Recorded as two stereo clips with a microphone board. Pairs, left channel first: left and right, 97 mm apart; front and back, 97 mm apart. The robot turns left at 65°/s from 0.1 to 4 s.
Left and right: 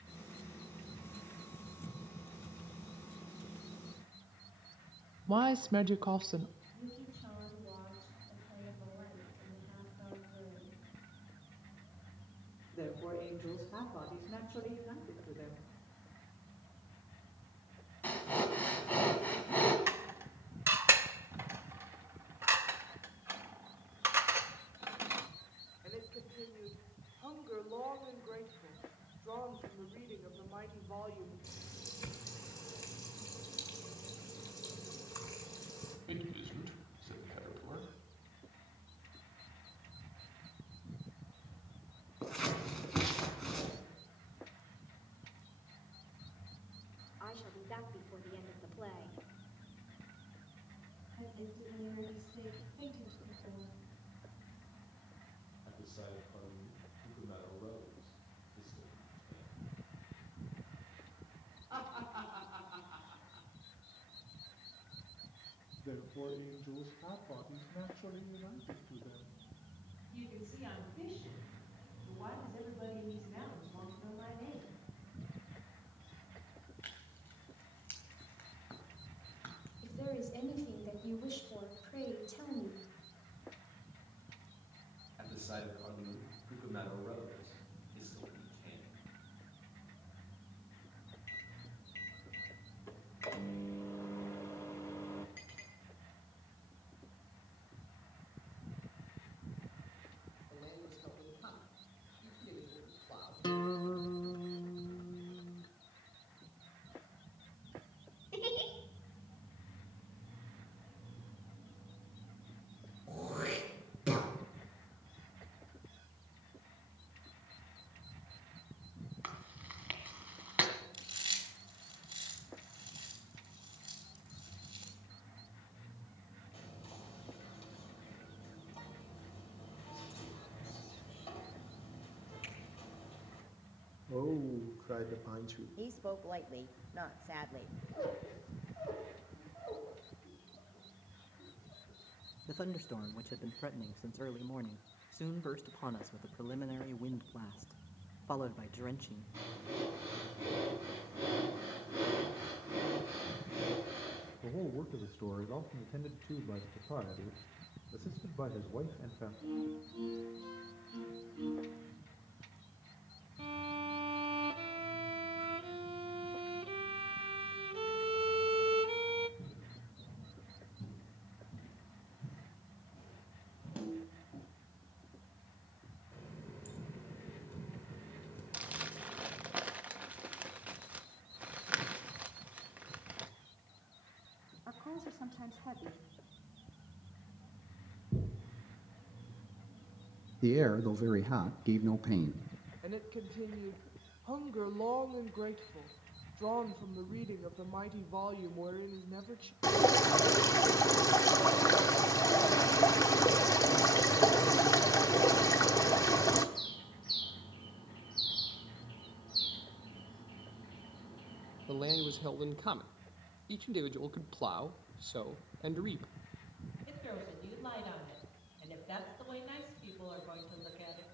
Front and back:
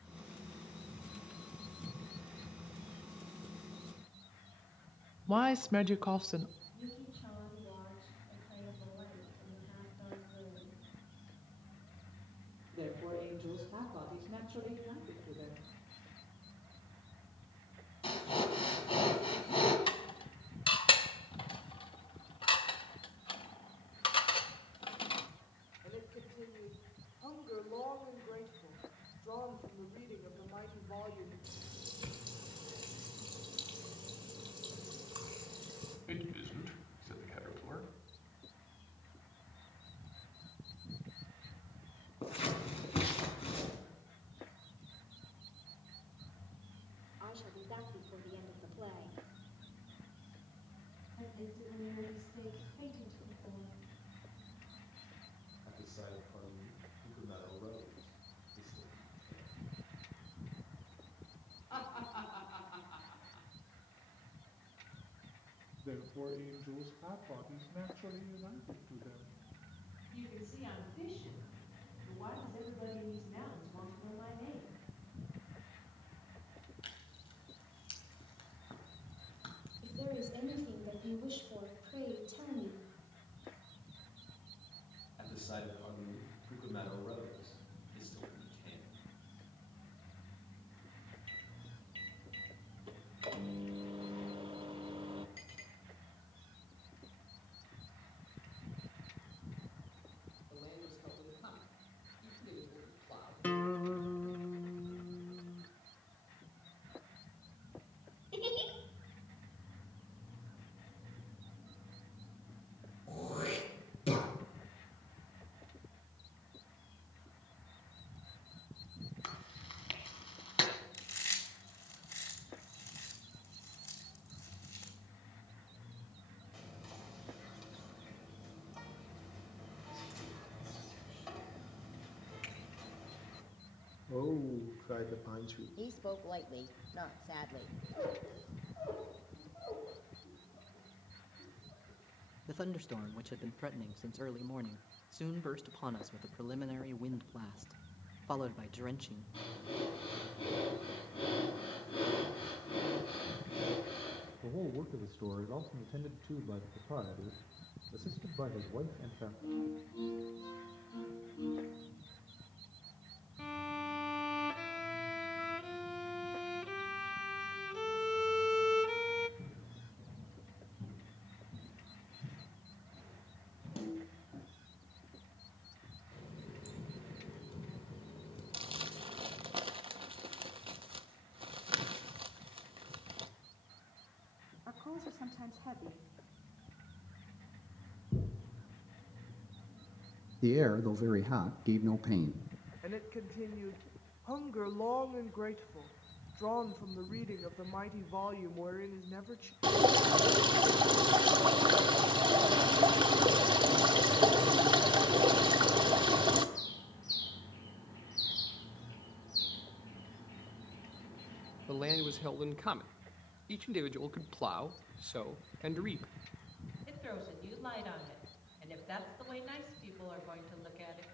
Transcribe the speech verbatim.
Why is Murder Cawson? Jackie Chan was a hell of a life and a half done film. Therefore, angels have bodies naturally attractive to them. And it continued, hunger long and grateful, drawn from the reading of the mighty volume. It isn't, said the caterpillar. I shall be back before the end of the play. I've instantly in a ready state of fainting to the floor. At the sight of Carlene, Cucumetto rose, distilling her tale. Therefore, angels have bodies naturally united to them. You can see I'm efficient. But why does everybody in these mountains want to know my name? If there is anything that you wish for, pray tell me. At the sight of Carlene, Cucumetto rose, distilling her tale. The land was filled with honey. Each individual could plow. Oh, cried the pine tree. He spoke lightly, not sadly. The thunderstorm, which had been threatening since early morning, soon burst upon us with a preliminary wind blast, followed by drenching. The whole work of the store is often attended to by the proprietor, assisted by his wife and family. Our calls are sometimes heavy. The air, though very hot, gave no pain. And it continued, hunger long and grateful, drawn from the reading of the mighty volume wherein is never... Ch- The land was held in common. Each individual could plow, sow, and reap. It throws a new light on it, and if that's the way nice people are going to look at it,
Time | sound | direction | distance
5.3 | a woman speaking | 100° right | 0.6 m
6.7 | a woman speaking | 30° right | 6.5 m
12.7 | a man speaking | 155° left | 2.5 m
18.0 | breathing | 20° left | 2.5 m
19.9 | dishes clattering | 25° right | 0.8 m
25.8 | a woman speaking | 20° right | 2.5 m
31.4 | a running tap | 140° left | 2.5 m
36.1 | a man speaking | 65° right | 3 m
42.2 | scissors | 5° left | 4 m
47.2 | a woman speaking | 165° left | 2.5 m
51.2 | a woman speaking | 45° right | 7.5 m
55.6 | a man speaking | 50° left | 4 m
61.7 | laughter | 40° right | 6 m
65.8 | a man speaking | 115° left | 1.5 m
70.1 | a woman speaking | 10° right | 7.5 m
76.8 | tearing paper | 20° left | 3 m
79.8 | a woman speaking | 140° left | 4.5 m
85.2 | a man speaking | 25° right | 6 m
91.3 | a microwave | 150° left | 1.6 m
95.4 | a clink | 20° right | 9 m
100.5 | a man speaking | 35° left | 4 m
103.4 | a guitar | 70° left | 0.9 m
108.3 | a giggle | 150° left | 4 m
113.1 | throat clearing | 10° right | 7.5 m
119.2 | chewing | 15° right | 2.5 m
120.9 | chewing | 55° right | 3.5 m
126.5 | whispering | 95° left | 4.5 m
132.4 | a finger snap | 90° left | 6 m
134.1 | a man speaking | 40° right | 1.3 m
135.8 | a woman speaking | 30° right | 1.0 m
137.8 | a squeak | 45° left | 4 m
142.5 | a man speaking | 100° left | 0.7 m
149.3 | breathing | 30° right | 8 m
154.4 | a man speaking | 150° left | 0.9 m
159.4 | a violin | 50° right | 6.5 m
163.4 | a violin | 95° right | 0.6 m
169.4 | footsteps | 100° left | 6 m
173.8 | a snare drum | 15° right | 2.5 m
176.1 | a running tap | 25° left | 2 m
178.5 | crumpling | 165° right | 0.6 m
184.7 | a woman speaking | 140° right | 1.1 m
188.1 | a thud | 50° right | 5.5 m
190.4 | a man speaking | 135° right | 0.5 m
192.8 | a woman speaking | 65° right | 0.8 m
199.6 | dripping | 145° left | 1.1 m
206.6 | a bird | 55° left | 4 m
211.7 | a man speaking | 105° right | 0.5 m
216.9 | a woman speaking | 90° left | 5.5 m